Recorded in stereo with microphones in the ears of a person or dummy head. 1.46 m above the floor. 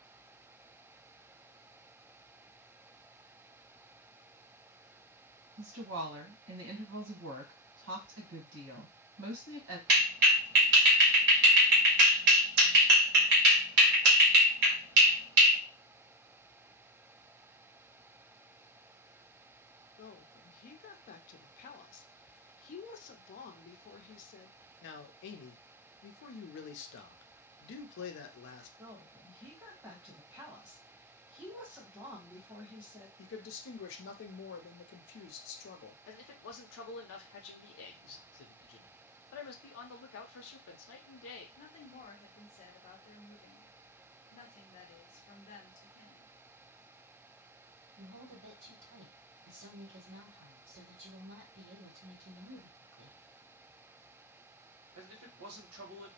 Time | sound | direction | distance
5.6 | a woman speaking | 75° right (ahead or behind) | 1.2 m
9.9 | a clap | 55° right (ahead or behind) | 0.9 m
20.0 | a woman speaking | 45° left (ahead or behind) | 0.5 m
24.8 | a man speaking | 65° left (ahead or behind) | 0.6 m
28.8 | a woman speaking | 5° right (ahead or behind) | 1.2 m
33.2 | a woman speaking | 65° left (ahead or behind) | 0.7 m
36.1 | a man speaking | 70° left (ahead or behind) | 0.7 m
41.6 | a woman speaking | 40° left (ahead or behind) | 0.7 m
48.0 | a woman speaking | 65° right (ahead or behind) | 1.0 m
55.0 | a man speaking | 80° right | 0.9 m